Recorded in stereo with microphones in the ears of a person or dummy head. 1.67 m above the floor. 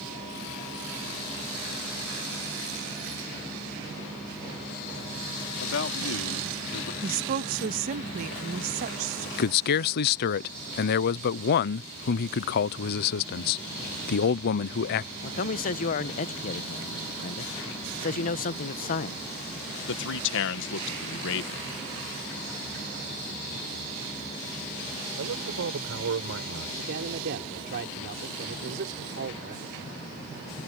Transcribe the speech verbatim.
About you. He spoke so simply and with such... He could scarcely stir it, and there was but one whom he could call to his assistance. The old woman who acted... Montgomery says you are an educated man, Brenda. Says you know something of science. The three Terrans looked at the Raven. I looked with all the power of my mind. Again and again, I tried to melt it, but it resisted all pressure.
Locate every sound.
5.6 s a man speaking: 70° left (ahead or behind)
7.0 s a woman speaking: 45° right (ahead or behind)
9.4 s a man speaking: 55° left (ahead or behind)
15.2 s a man speaking: 45° left (ahead or behind)
19.9 s a man speaking: 70° left (ahead or behind)
25.2 s a man speaking: 80° right
26.8 s a man speaking: 70° right (ahead or behind)